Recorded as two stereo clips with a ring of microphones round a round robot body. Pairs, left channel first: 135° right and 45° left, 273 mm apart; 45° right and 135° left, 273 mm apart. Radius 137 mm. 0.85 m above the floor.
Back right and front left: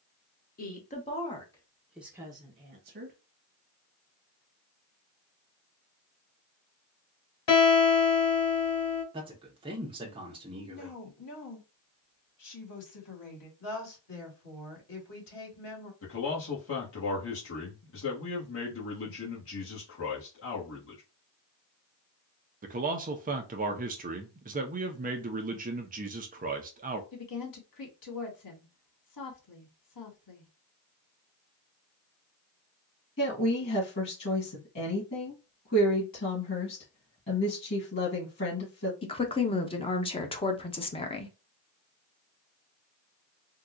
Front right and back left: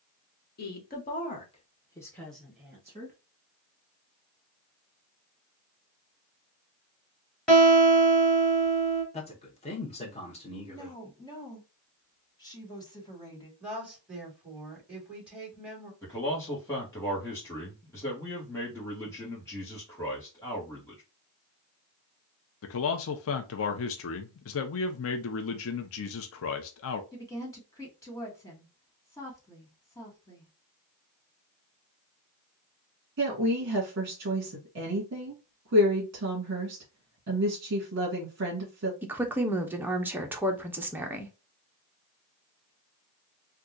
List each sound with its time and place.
0.6 s a woman speaking: 90° right, 1.3 m; by 3.2 s 70° left, 1.1 m
7.5 s a guitar: 135° right, 2 m
9.1 s a man speaking: 5° right, 0.9 m
10.7 s a woman speaking: 120° right, 1.9 m
13.6 s a woman speaking: 140° right, 2.5 m
16.0 s a man speaking: 125° right, 1.4 m
22.6 s a man speaking: 10° right, 0.6 m
27.1 s a woman speaking: 125° right, 2 m
33.2 s a woman speaking: straight behind, 1.7 m
39.0 s a woman speaking: 155° right, 0.7 m